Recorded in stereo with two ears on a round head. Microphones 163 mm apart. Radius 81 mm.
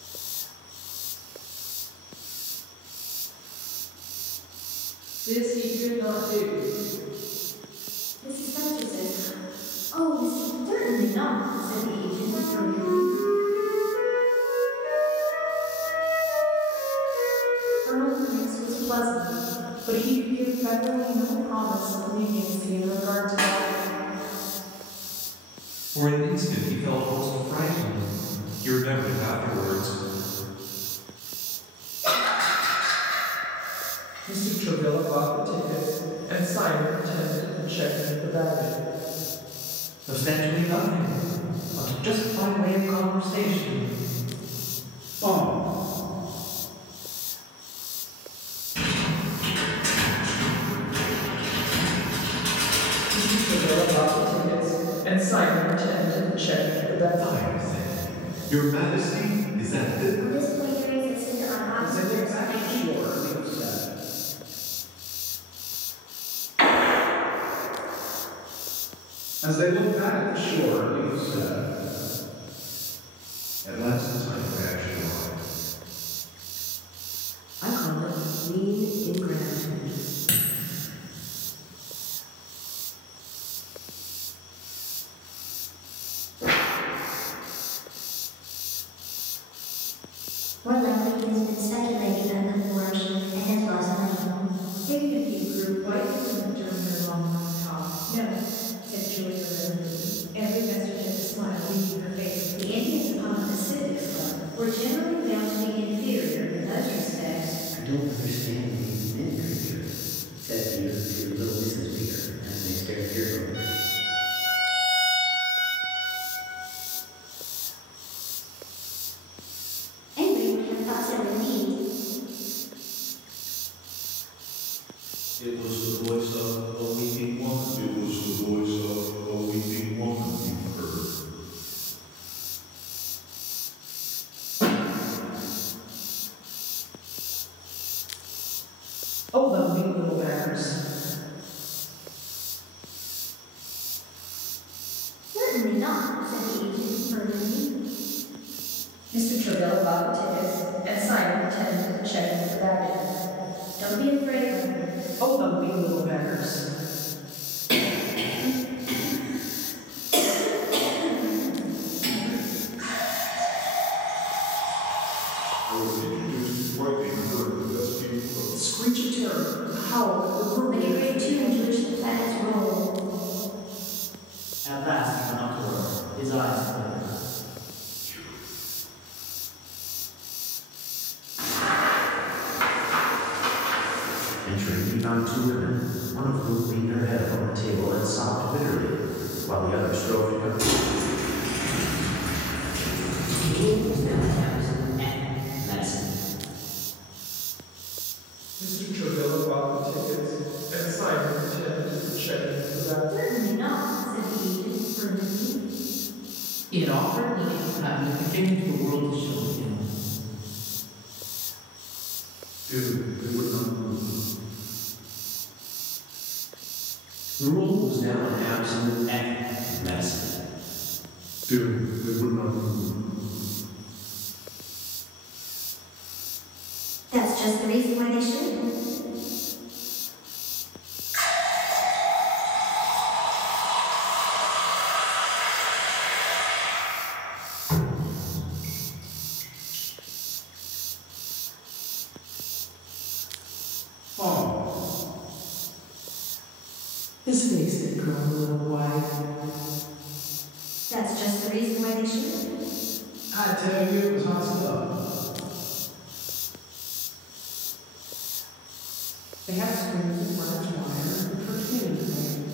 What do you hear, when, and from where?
5.3 s a woman speaking: 30° right (ahead or behind), 0.5 m
8.2 s a woman speaking: 10° left (ahead or behind), 0.7 m
10.7 s a woman speaking: 80° right, 1.6 m
12.3 s a flute: 55° right (ahead or behind), 1.4 m
17.9 s a woman speaking: 15° right (ahead or behind), 0.7 m
23.4 s a snare drum: 15° left (ahead or behind), 0.8 m
25.9 s a man speaking: 45° left (ahead or behind), 0.7 m
32.0 s laughter: 5° left (ahead or behind), 0.8 m
34.3 s a woman speaking: 15° right (ahead or behind), 0.7 m
40.1 s a man speaking: 15° right (ahead or behind), 0.8 m
45.2 s a man speaking: 60° right (ahead or behind), 1.5 m
48.8 s a rattle: 40° right (ahead or behind), 1.1 m
53.1 s a woman speaking: 30° left (ahead or behind), 0.7 m
57.2 s a man speaking: 65° right (ahead or behind), 1.9 m
60.2 s a woman speaking: 50° right (ahead or behind), 1.3 m
61.8 s a man speaking: 45° right (ahead or behind), 1.5 m
66.6 s a gunshot: 60° right (ahead or behind), 1.6 m
69.4 s a man speaking: 40° right (ahead or behind), 1.3 m
73.6 s a man speaking: 25° right (ahead or behind), 0.5 m
77.6 s a woman speaking: 60° left (ahead or behind), 0.6 m
80.3 s a dropped coin: 20° left (ahead or behind), 0.8 m
86.4 s a whoosh: 70° right (ahead or behind), 1.9 m
90.6 s a woman speaking: 35° right (ahead or behind), 1.0 m
94.9 s a woman speaking: 50° right (ahead or behind), 1.3 m
98.1 s a woman speaking: 75° right (ahead or behind), 1.7 m
102.6 s a woman speaking: 25° right (ahead or behind), 0.7 m
107.7 s a man speaking: 75° right (ahead or behind), 0.8 m
113.5 s a violin: 25° right (ahead or behind), 1.0 m
120.2 s a woman speaking: 25° left (ahead or behind), 0.6 m
125.4 s a man speaking: 55° right (ahead or behind), 1.9 m
127.7 s a man speaking: 45° right (ahead or behind), 2.0 m
134.6 s a thud: 40° right (ahead or behind), 1.6 m
139.3 s a woman speaking: 30° right (ahead or behind), 0.9 m
145.3 s a woman speaking: 35° right (ahead or behind), 0.9 m
149.1 s a woman speaking: 70° right (ahead or behind), 1.7 m
153.8 s a woman speaking: 35° right (ahead or behind), 0.6 m
155.2 s a woman speaking: 65° right (ahead or behind), 1.2 m
157.7 s a cough: 60° right (ahead or behind), 1.0 m
162.8 s a running tap: 80° right, 0.9 m
165.7 s a man speaking: 45° right (ahead or behind), 0.6 m
168.5 s a woman speaking: centre (ahead or behind), 0.8 m
170.7 s a woman speaking: 15° right (ahead or behind), 0.8 m
174.6 s a man speaking: 35° right (ahead or behind), 1.3 m
178.0 s whispering: centre (ahead or behind), 0.7 m
181.4 s a crack: 20° right (ahead or behind), 0.5 m
184.4 s a man speaking: 10° left (ahead or behind), 0.8 m
190.6 s crumpling: 35° right (ahead or behind), 1.0 m
193.5 s a man speaking: 30° right (ahead or behind), 0.6 m
198.6 s a woman speaking: 45° right (ahead or behind), 1.3 m
203.1 s a woman speaking: 15° right (ahead or behind), 0.8 m
206.7 s a woman speaking: 80° right, 1.7 m
208.2 s a man speaking: 60° right (ahead or behind), 0.9 m
212.7 s a man speaking: 40° right (ahead or behind), 1.2 m
217.4 s a man speaking: 25° right (ahead or behind), 0.7 m
221.5 s a man speaking: 15° right (ahead or behind), 0.7 m
227.1 s a woman speaking: 55° right (ahead or behind), 2.0 m
231.1 s a running tap: 65° right (ahead or behind), 0.7 m
237.7 s dripping: centre (ahead or behind), 1.2 m
244.2 s a man speaking: 25° right (ahead or behind), 1.2 m
247.3 s a woman speaking: 35° left (ahead or behind), 0.5 m
250.9 s a woman speaking: 15° right (ahead or behind), 0.7 m
253.3 s a man speaking: 30° right (ahead or behind), 1.3 m
259.5 s a woman speaking: centre (ahead or behind), 0.7 m